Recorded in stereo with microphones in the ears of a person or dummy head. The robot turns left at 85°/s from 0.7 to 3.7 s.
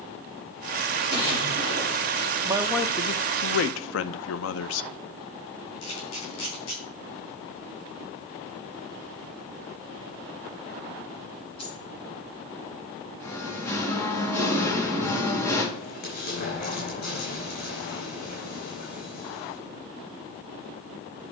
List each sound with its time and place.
1.1 s a splash: 65° right, 5.5 m; by 2.3 s 165° right, 5.5 m
2.5 s a man speaking: 160° right, 0.6 m; by 4.9 s 95° left, 0.6 m
5.8 s a camera shutter: 85° left, 6.5 m
11.6 s a dropped coin: 30° left (ahead or behind), 3.5 m
13.2 s singing: 15° left (ahead or behind), 3 m
15.8 s an explosion: 60° left (ahead or behind), 4.5 m